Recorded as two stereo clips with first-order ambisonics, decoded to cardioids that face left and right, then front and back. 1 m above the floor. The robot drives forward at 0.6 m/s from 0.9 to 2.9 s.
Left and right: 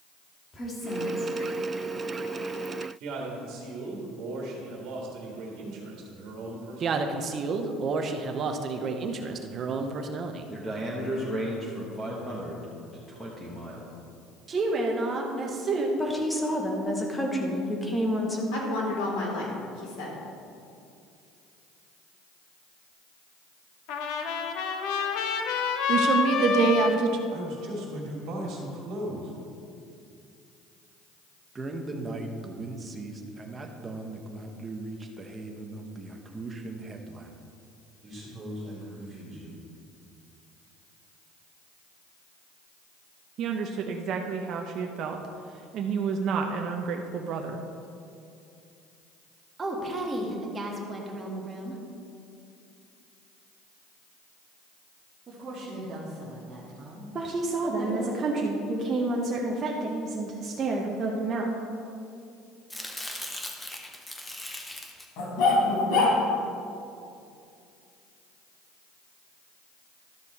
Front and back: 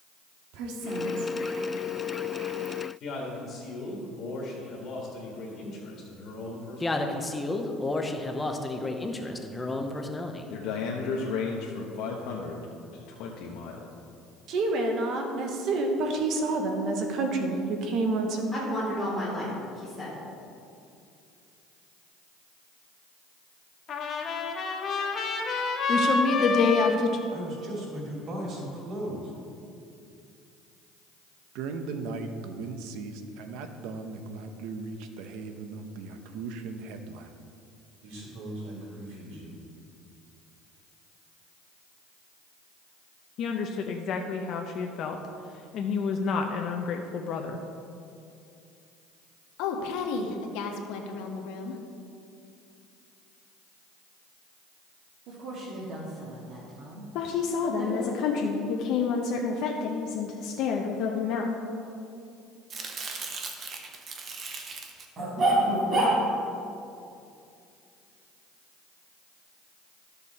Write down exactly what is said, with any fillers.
percent. She either concealed or she had lost any great interest in her own personality. She either concealed or she had lost any great interest in her own personality. Their diameters range from five hundred to twenty miles. She ran off as soon, but he saw them as a countryman who came on some... I've wandered all my life, he said. We shall meet the day after... I was just going to buy some clothes. During the night, the wind ceased, and at dawn, they gladly reached the haven of the Akrushian headland. Do you suppose I could refuse you? He understood exactly how she had felt, and he was not an ungrateful brother. Oh, Patty! A gasp went around the room. Of course she had done so at that time. But he saw them as a countryman who came on certain fete days and stared with open mouth.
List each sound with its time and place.
0.5 s a woman speaking: 160° left, 1.6 m; by 1.3 s 165° left, 1.9 m
3.0 s a man speaking: 50° right, 1.6 m
6.8 s a man speaking: 75° right, 0.6 m
10.5 s a man speaking: 5° right, 1.0 m
14.5 s a woman speaking: 150° right, 1.1 m
16.0 s a woman speaking: 175° left, 1.0 m
18.5 s a woman speaking: 95° left, 3.5 m
23.9 s a trumpet: 60° left, 0.8 m
25.9 s a woman speaking: 55° right, 1.0 m
27.3 s a man speaking: 125° right, 2.5 m
31.6 s a man speaking: 160° right, 0.8 m
38.0 s a man speaking: 165° right, 3.5 m
43.4 s a woman speaking: 45° right, 0.6 m
49.6 s a woman speaking: 15° right, 1.3 m
55.3 s a woman speaking: 155° right, 1.6 m
57.1 s a woman speaking: 25° right, 0.7 m
62.7 s chopping: 165° left, 0.7 m
65.2 s a dog barking: 120° left, 2.5 m